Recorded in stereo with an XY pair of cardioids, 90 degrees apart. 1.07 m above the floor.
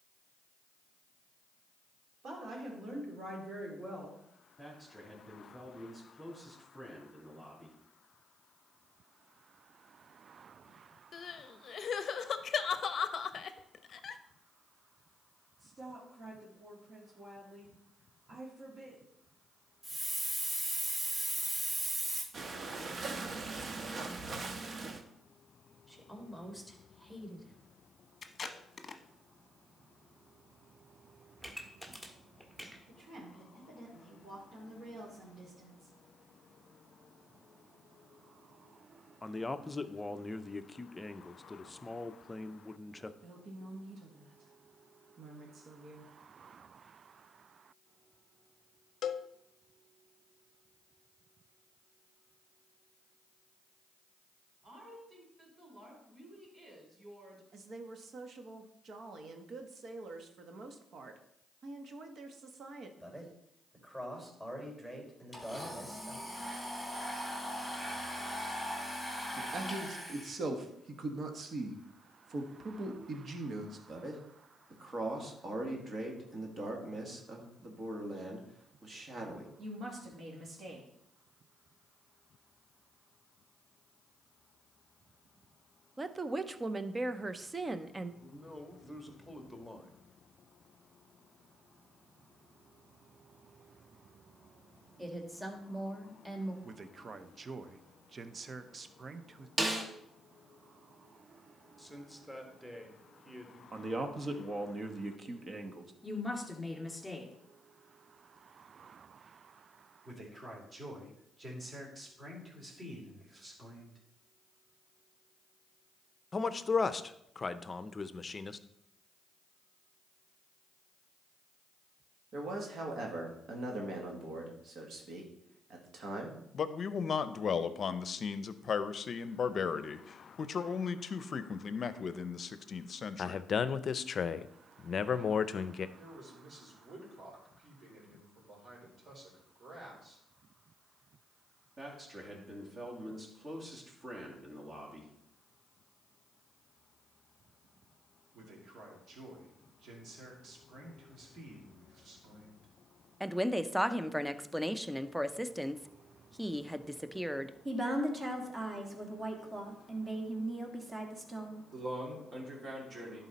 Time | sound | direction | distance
2.2 | a woman speaking | 60° right | 3 m
4.6 | a man speaking | 5° right | 3 m
11.1 | crying | 55° left | 0.6 m
15.6 | a woman speaking | 50° right | 2.5 m
19.8 | a hiss | 25° right | 1.8 m
22.3 | breathing | 50° right | 1.0 m
25.9 | a woman speaking | 10° right | 2 m
28.2 | tape being pulled | 40° left | 0.9 m
31.4 | a pop | 10° right | 1.5 m
32.9 | a woman speaking | 55° right | 3 m
39.2 | a man speaking | 15° left | 0.5 m
43.2 | a woman speaking | 60° right | 1.4 m
49.0 | a cowbell | 70° left | 0.6 m
54.6 | a woman speaking | 35° right | 5 m
57.5 | a woman speaking | 60° right | 1.2 m
63.0 | a man speaking | 15° right | 4 m
65.3 | a blender | 5° left | 3.5 m
69.4 | a man speaking | 55° right | 1.3 m
73.9 | a man speaking | 45° right | 1.7 m
79.6 | a woman speaking | 55° right | 2.5 m
86.0 | a woman speaking | 25° right | 0.6 m
88.2 | a man speaking | 5° right | 1.6 m
95.0 | a woman speaking | 10° right | 1.8 m
96.6 | a man speaking | 45° right | 0.7 m
99.6 | a snare drum | 30° right | 1.4 m
101.8 | a man speaking | 10° right | 1.6 m
103.7 | a man speaking | 40° right | 1.1 m
106.0 | a woman speaking | 10° left | 2.5 m
110.0 | a man speaking | 35° right | 3 m
116.3 | a man speaking | 30° left | 0.6 m
122.3 | a man speaking | 65° right | 1.8 m
126.5 | a man speaking | 50° left | 0.6 m
133.2 | a man speaking | 50° left | 0.5 m
136.0 | a man speaking | 45° right | 4.5 m
141.8 | a man speaking | 40° right | 2.5 m
148.3 | a man speaking | 65° right | 2.5 m
153.2 | a woman speaking | 5° right | 0.5 m
157.7 | a woman speaking | 25° right | 1.8 m
161.7 | a man speaking | 50° right | 3 m